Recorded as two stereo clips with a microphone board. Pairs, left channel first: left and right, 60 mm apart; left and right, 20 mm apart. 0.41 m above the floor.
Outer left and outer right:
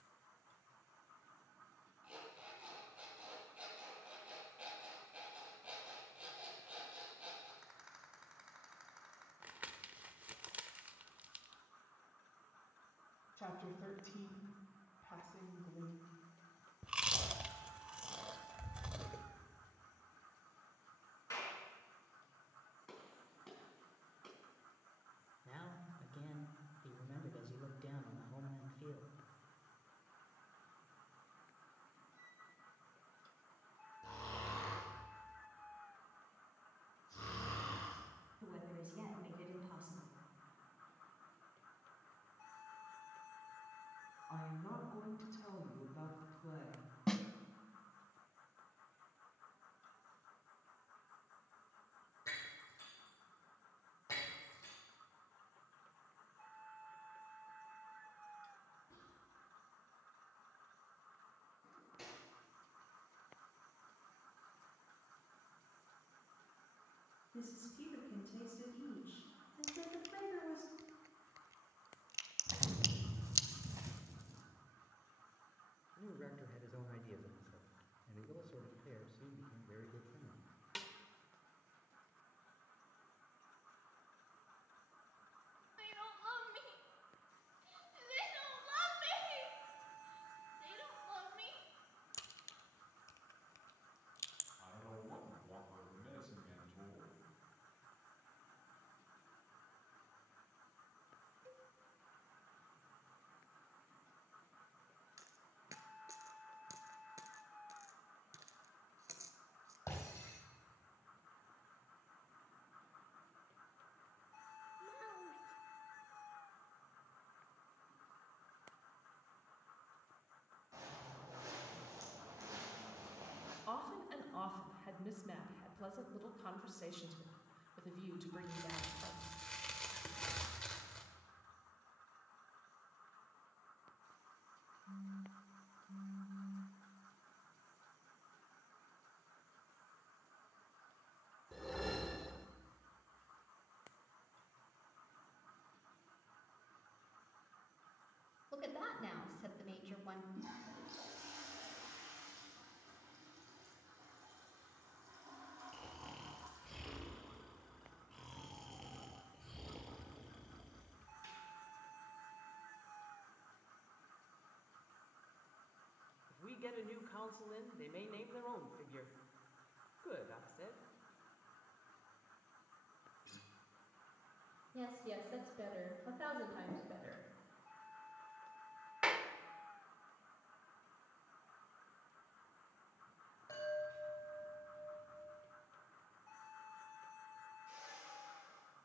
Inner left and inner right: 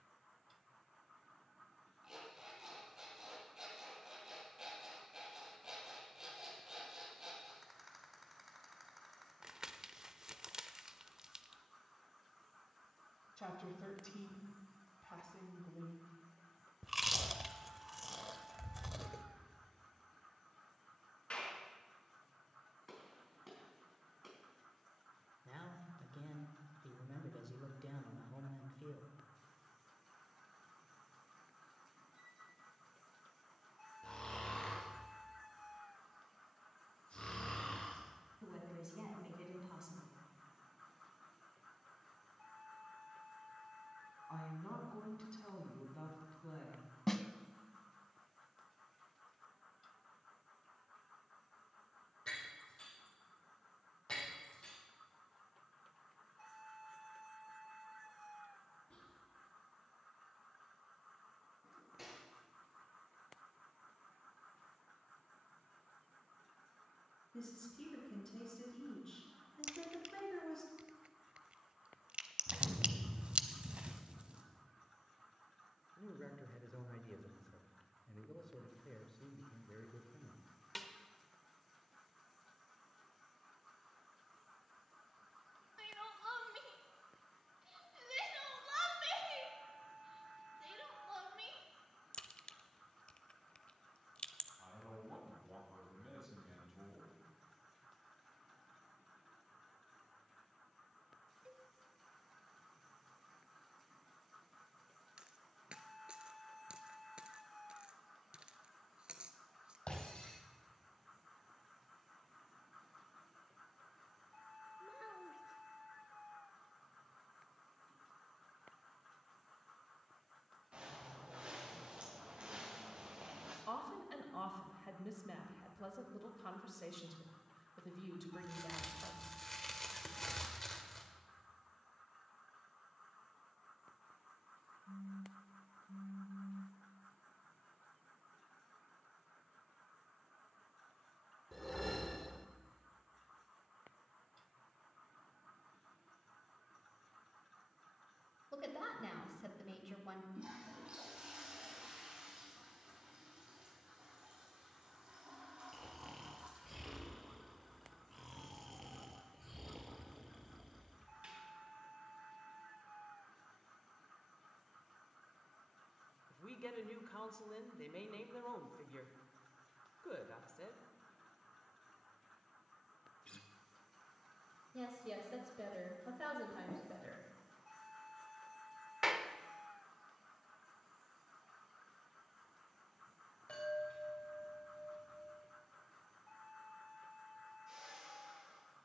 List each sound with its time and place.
2.0 s an alarm clock: 25° right (ahead or behind), 5.5 m
7.6 s a rattle: 10° right (ahead or behind), 2.5 m
9.4 s crumpling: 25° right (ahead or behind), 0.6 m
13.4 s a woman speaking: 40° left (ahead or behind), 2.5 m
16.8 s chewing: 15° right (ahead or behind), 0.8 m
21.3 s a clap: 65° left (ahead or behind), 4.5 m
22.9 s a gunshot: 5° left (ahead or behind), 4 m
25.4 s a man speaking: 15° left (ahead or behind), 1.3 m
32.1 s a flute: 40° right (ahead or behind), 7 m
34.0 s snoring: 75° left (ahead or behind), 4 m
38.4 s a woman speaking: 25° right (ahead or behind), 4 m
44.3 s a woman speaking: 55° left (ahead or behind), 3.5 m
47.1 s a snare drum: 10° left (ahead or behind), 0.7 m
52.3 s breaking glass: 55° left (ahead or behind), 8 m
58.9 s whispering: 70° left (ahead or behind), 6 m
61.6 s cutlery clinking: 5° right (ahead or behind), 4.5 m
67.3 s a woman speaking: 35° left (ahead or behind), 4.5 m
69.6 s a crack: 60° right (ahead or behind), 0.5 m
72.5 s an explosion: 65° right (ahead or behind), 1.5 m
76.0 s a man speaking: 10° left (ahead or behind), 1.3 m
80.8 s a snare drum: centre (ahead or behind), 1.1 m
85.8 s crying: 25° right (ahead or behind), 1.3 m
92.1 s a crack: 60° left (ahead or behind), 0.6 m
94.6 s a man speaking: 10° right (ahead or behind), 4 m
101.5 s a cowbell: 50° right (ahead or behind), 0.8 m
105.2 s a dropped coin: 65° right (ahead or behind), 0.7 m
109.9 s breaking glass: 55° left (ahead or behind), 4.5 m
114.8 s a child speaking: 10° right (ahead or behind), 0.7 m
120.7 s footsteps: 65° right (ahead or behind), 7 m; by 123.6 s 60° right (ahead or behind), 3 m
123.7 s a woman speaking: 5° right (ahead or behind), 2 m
128.4 s a crack: 15° left (ahead or behind), 1.7 m
134.9 s a phone buzzing: 35° right (ahead or behind), 0.6 m
141.5 s a whoosh: 5° left (ahead or behind), 0.8 m
148.5 s a woman speaking: 5° right (ahead or behind), 1.9 m
150.3 s a toilet flushing: 60° right (ahead or behind), 5 m
155.7 s snoring: 5° left (ahead or behind), 1.5 m
161.2 s a snare drum: 70° right (ahead or behind), 3.5 m
166.3 s a woman speaking: 30° left (ahead or behind), 1.0 m
173.2 s a guitar: 70° left (ahead or behind), 1.1 m
174.7 s a woman speaking: 40° right (ahead or behind), 1.5 m
176.7 s tapping: 55° right (ahead or behind), 6 m
179.0 s a clap: 15° right (ahead or behind), 0.6 m
183.5 s a chime: 70° left (ahead or behind), 8 m
187.7 s a whoosh: 25° right (ahead or behind), 7.5 m